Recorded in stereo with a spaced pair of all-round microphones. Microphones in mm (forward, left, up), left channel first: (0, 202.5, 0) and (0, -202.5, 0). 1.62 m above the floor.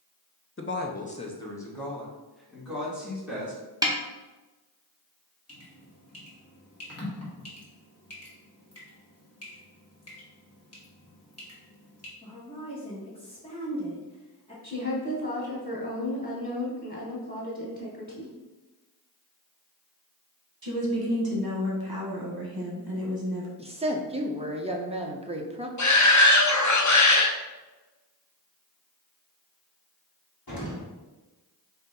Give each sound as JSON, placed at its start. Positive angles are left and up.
{"t": 0.6, "sound": "a woman speaking", "side_deg": 35, "distance_m": 0.5}
{"t": 3.8, "sound": "a snare drum", "side_deg": -10, "distance_m": 0.6}
{"t": 5.5, "sound": "dripping", "side_deg": 35, "distance_m": 1.3}
{"t": 12.2, "sound": "a woman speaking", "side_deg": 15, "distance_m": 1.5}
{"t": 14.6, "sound": "a woman speaking", "side_deg": 20, "distance_m": 0.9}
{"t": 20.6, "sound": "a woman speaking", "side_deg": -60, "distance_m": 1.0}
{"t": 23.6, "sound": "a woman speaking", "side_deg": -15, "distance_m": 0.6}
{"t": 25.8, "sound": "a shout", "side_deg": 45, "distance_m": 0.6}
{"t": 30.5, "sound": "an explosion", "side_deg": 60, "distance_m": 1.4}